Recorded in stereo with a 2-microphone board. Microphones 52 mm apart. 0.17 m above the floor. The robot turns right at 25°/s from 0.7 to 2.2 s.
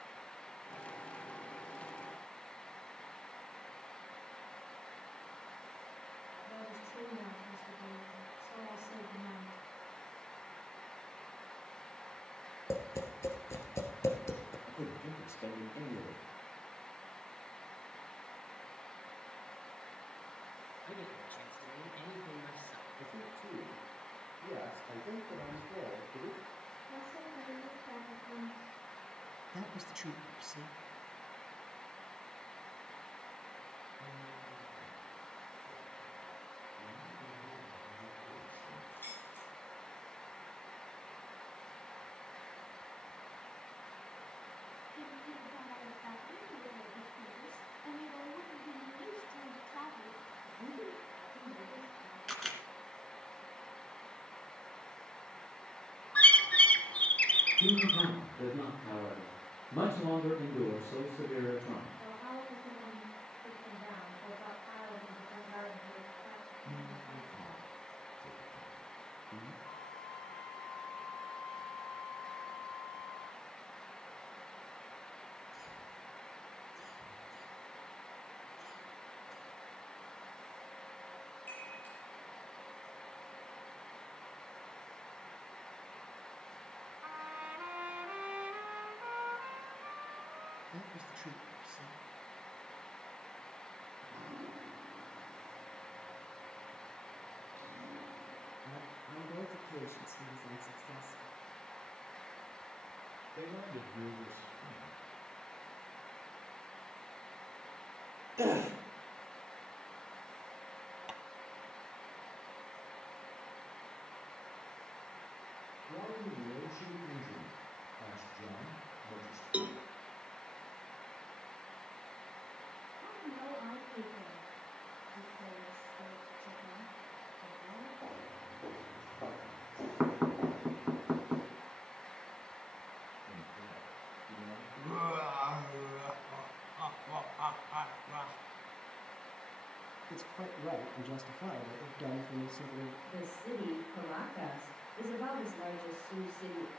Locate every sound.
6.5 s a woman speaking: 55° left (ahead or behind), 8.5 m
12.7 s tapping: 65° left (ahead or behind), 2.0 m
14.7 s a man speaking: 60° left (ahead or behind), 3.5 m
20.9 s a man speaking: 30° left (ahead or behind), 2.5 m
23.0 s a man speaking: 50° right (ahead or behind), 4.5 m
25.4 s whispering: 35° right (ahead or behind), 2.5 m
26.9 s a woman speaking: 20° left (ahead or behind), 5.5 m
29.5 s a man speaking: 10° right (ahead or behind), 1.0 m
34.0 s a man speaking: 30° left (ahead or behind), 6.5 m
38.9 s keys jangling: 40° left (ahead or behind), 5 m
45.0 s a woman speaking: 20° left (ahead or behind), 1.6 m
50.4 s a woman speaking: 20° right (ahead or behind), 4 m
52.3 s a camera shutter: 5° left (ahead or behind), 2.5 m
56.1 s a bird: 25° left (ahead or behind), 0.6 m
57.6 s a man speaking: 35° left (ahead or behind), 7 m
62.0 s a woman speaking: 5° left (ahead or behind), 7 m
66.7 s a man speaking: 20° left (ahead or behind), 1.3 m
69.6 s a flute: 65° left (ahead or behind), 8 m
75.5 s a cough: centre (ahead or behind), 7.5 m
81.5 s a chime: 40° left (ahead or behind), 4.5 m
87.0 s a trumpet: 30° right (ahead or behind), 1.2 m
90.7 s a man speaking: 20° right (ahead or behind), 2.5 m
94.0 s dripping: 75° right (ahead or behind), 2.5 m
98.7 s a woman speaking: 60° left (ahead or behind), 1.9 m
103.4 s a man speaking: 50° right (ahead or behind), 4 m
108.4 s a gasp: 65° right (ahead or behind), 3 m
111.1 s tapping: 10° right (ahead or behind), 0.8 m
115.9 s a man speaking: 70° left (ahead or behind), 4.5 m
119.5 s a cowbell: 25° right (ahead or behind), 0.6 m
123.0 s a woman speaking: 40° right (ahead or behind), 3.5 m
128.0 s footsteps: 15° left (ahead or behind), 10 m; by 131.0 s 35° left (ahead or behind), 10.5 m
130.0 s knocking: 15° right (ahead or behind), 1.2 m
133.3 s a man speaking: 40° right (ahead or behind), 2.5 m
134.8 s laughter: 25° right (ahead or behind), 1.2 m
140.1 s a man speaking: 15° left (ahead or behind), 1.2 m
143.1 s a woman speaking: 25° left (ahead or behind), 5.5 m